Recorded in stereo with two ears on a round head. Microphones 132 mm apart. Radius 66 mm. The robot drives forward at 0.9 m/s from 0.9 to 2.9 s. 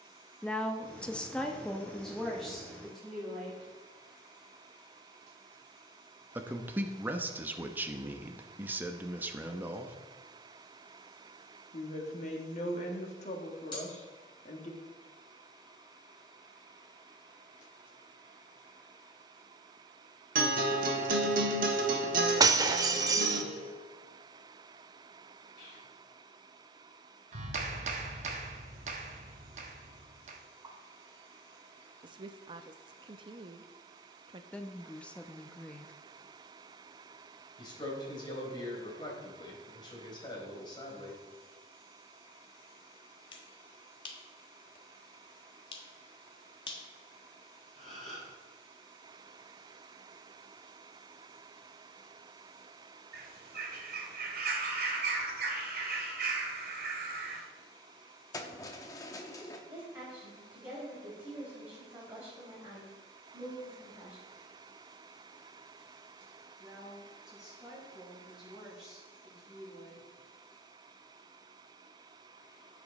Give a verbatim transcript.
Now, to stifle is worse, accumulate. "A complete rest is what you need," he said to Miss Randolph. "You have made no end of trouble for us, and to The Swiss artist continued. Then he grew suddenly grave. He stroked his yellow beard reflectively and shook his head a little sadly. This action, together with the tears which he saw gush from my eyes, moved his compassion. Now, to stifle is worse, accumulate.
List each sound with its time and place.
0.4 s a woman speaking: 5° left (ahead or behind), 0.5 m; by 3.7 s centre (ahead or behind), 1.7 m
6.3 s a man speaking: 15° right (ahead or behind), 0.7 m
11.7 s a woman speaking: 50° left (ahead or behind), 1.6 m
13.7 s cutlery clinking: 30° left (ahead or behind), 4 m
20.4 s a guitar: 60° right (ahead or behind), 1.5 m
22.4 s breaking glass: 25° right (ahead or behind), 0.6 m
25.6 s whispering: 80° left, 2.5 m
27.3 s a clap: 50° right (ahead or behind), 1.1 m
30.6 s a pop: 20° right (ahead or behind), 4.5 m
32.0 s a woman speaking: 30° right (ahead or behind), 0.5 m
34.5 s a woman speaking: 10° left (ahead or behind), 0.5 m
37.6 s a man speaking: 30° left (ahead or behind), 3 m
43.3 s a finger snap: 35° left (ahead or behind), 1.1 m
47.8 s a gasp: centre (ahead or behind), 5 m
53.1 s a bird: 70° right (ahead or behind), 2 m
58.3 s keys jangling: 25° left (ahead or behind), 0.9 m
59.7 s a woman speaking: 10° right (ahead or behind), 4.5 m
66.6 s a woman speaking: 5° right (ahead or behind), 4.5 m